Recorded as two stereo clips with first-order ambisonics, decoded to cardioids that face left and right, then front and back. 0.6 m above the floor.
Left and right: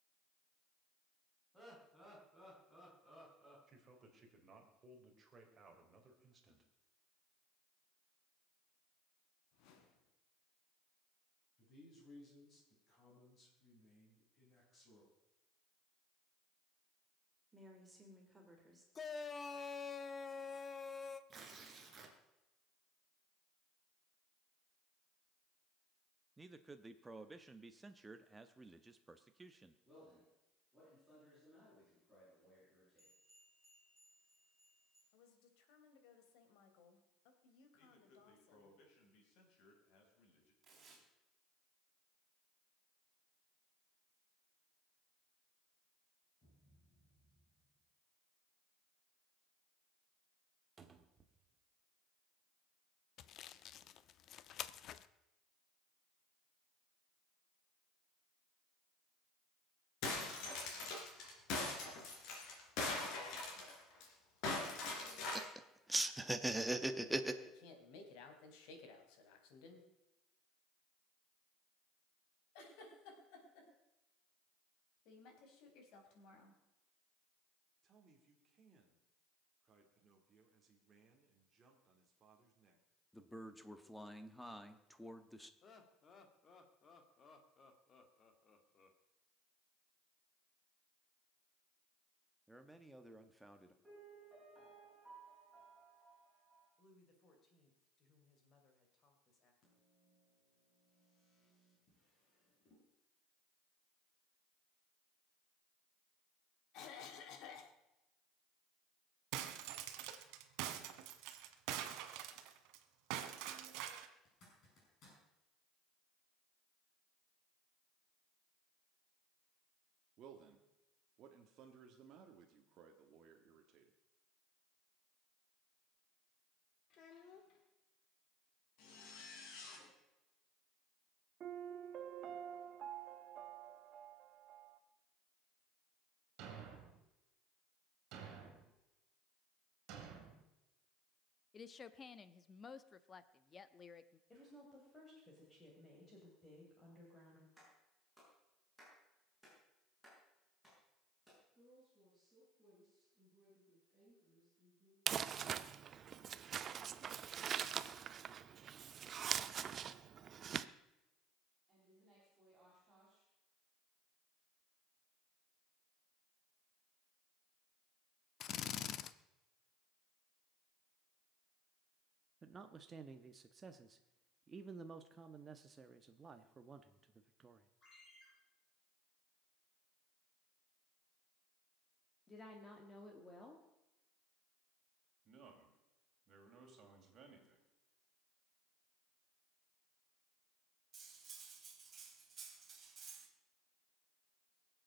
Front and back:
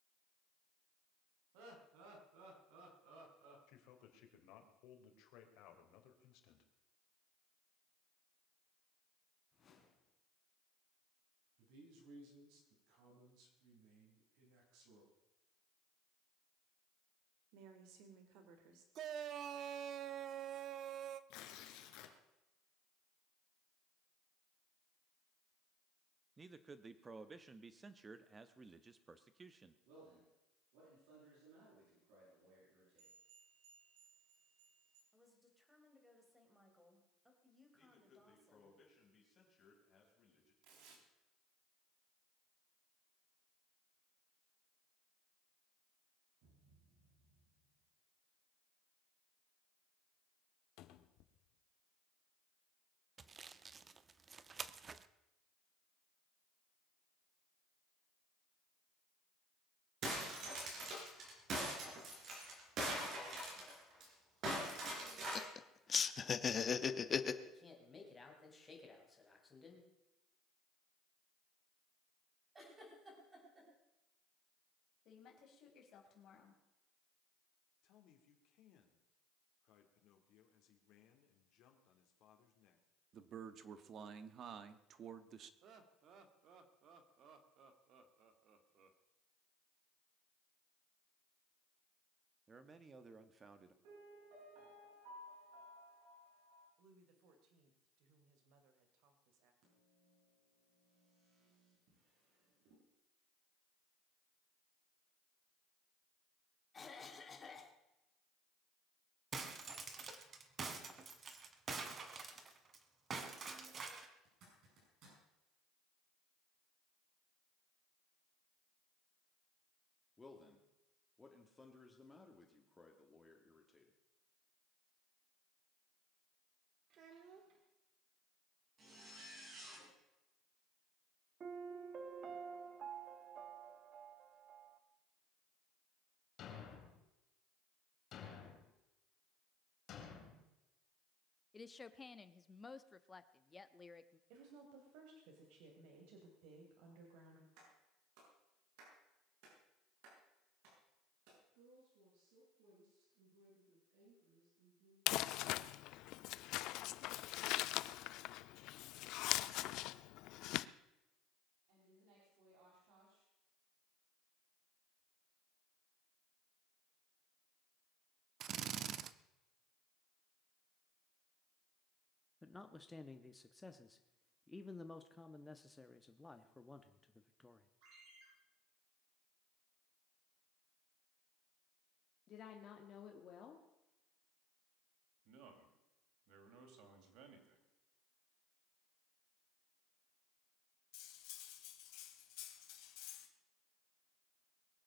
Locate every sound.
1.5 s laughter: 175° left, 4.5 m
3.7 s a man speaking: 20° right, 3 m
9.5 s a whoosh: 65° left, 2 m
11.6 s a man speaking: 155° left, 5.5 m
17.5 s a woman speaking: 170° right, 2.5 m
18.9 s a shout: 150° left, 0.8 m
21.3 s tearing paper: 20° right, 2.0 m
26.4 s a man speaking: 150° right, 0.6 m
29.9 s a man speaking: straight behind, 8.5 m
33.0 s a bell: 175° left, 5.5 m
35.1 s a woman speaking: 95° left, 2.5 m
37.7 s a man speaking: 65° left, 5 m
40.6 s tearing paper: 155° right, 3.5 m
46.4 s a thud: 155° left, 8 m
50.8 s a cupboard door: 20° right, 1.2 m
53.2 s sawing: 120° left, 0.6 m
60.0 s breaking glass: 125° left, 4.5 m
65.3 s laughter: 15° right, 0.6 m
67.4 s a man speaking: 80° left, 3 m
72.5 s a giggle: 105° left, 5.5 m
75.0 s a woman speaking: 55° left, 4 m
77.8 s a man speaking: 25° right, 2.0 m
83.1 s a man speaking: 175° left, 0.9 m
85.6 s laughter: 145° left, 1.7 m
92.5 s a man speaking: 170° right, 0.9 m
93.8 s a piano: straight behind, 7 m
96.8 s a woman speaking: 150° left, 2.5 m
99.6 s a microwave: 145° left, 6 m
101.9 s a drawer: 145° left, 6 m
106.7 s a cough: 70° left, 1.8 m
109.3 s breaking glass: 115° right, 1.4 m
114.2 s a zipper: 140° left, 8.5 m
120.2 s a man speaking: 75° right, 1.3 m
126.9 s a child speaking: 135° left, 1.3 m
128.8 s a zipper: 115° left, 5 m
131.4 s a piano: 130° right, 0.9 m
136.4 s a thud: 55° right, 3 m
141.5 s a woman speaking: 60° left, 0.6 m
144.3 s a woman speaking: 165° left, 2.5 m
147.6 s a clap: 175° left, 7 m
151.5 s a woman speaking: straight behind, 8 m
155.1 s crumpling: 30° right, 0.5 m
161.7 s a woman speaking: 160° right, 4.5 m
168.4 s a drill: 135° left, 0.6 m
172.4 s a man speaking: 70° right, 0.7 m
177.8 s a ringtone: 160° left, 8 m
182.3 s a woman speaking: 25° left, 1.4 m
185.2 s a man speaking: 150° right, 3 m
190.9 s cutlery clinking: 20° right, 1.8 m